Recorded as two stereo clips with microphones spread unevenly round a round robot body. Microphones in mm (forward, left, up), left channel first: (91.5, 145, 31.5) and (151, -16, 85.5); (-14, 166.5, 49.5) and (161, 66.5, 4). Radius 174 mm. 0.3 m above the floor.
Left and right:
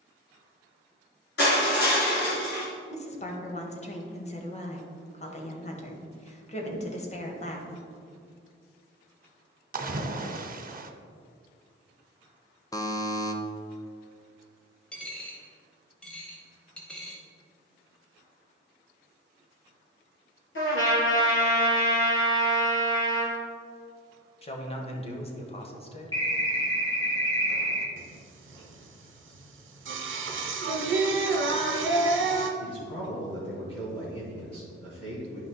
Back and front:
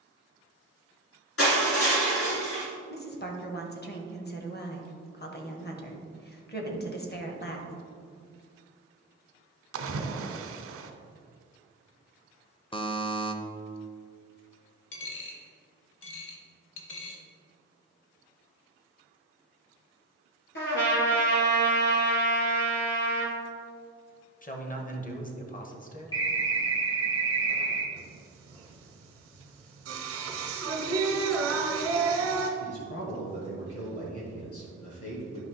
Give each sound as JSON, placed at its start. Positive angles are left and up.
{"t": 1.4, "sound": "crushing", "azimuth_deg": 130, "distance_m": 2.5}
{"t": 2.9, "sound": "a woman speaking", "azimuth_deg": 110, "distance_m": 1.4}
{"t": 9.7, "sound": "a splash", "azimuth_deg": -20, "distance_m": 0.8}
{"t": 12.7, "sound": "a buzzer", "azimuth_deg": 80, "distance_m": 0.8}
{"t": 14.9, "sound": "a dropped coin", "azimuth_deg": 180, "distance_m": 0.7}
{"t": 20.6, "sound": "a trumpet", "azimuth_deg": 115, "distance_m": 2.5}
{"t": 24.4, "sound": "a man speaking", "azimuth_deg": 100, "distance_m": 1.3}
{"t": 26.1, "sound": "an alarm", "azimuth_deg": 75, "distance_m": 1.8}
{"t": 28.0, "sound": "singing", "azimuth_deg": -55, "distance_m": 0.8}
{"t": 32.6, "sound": "a man speaking", "azimuth_deg": 165, "distance_m": 2.5}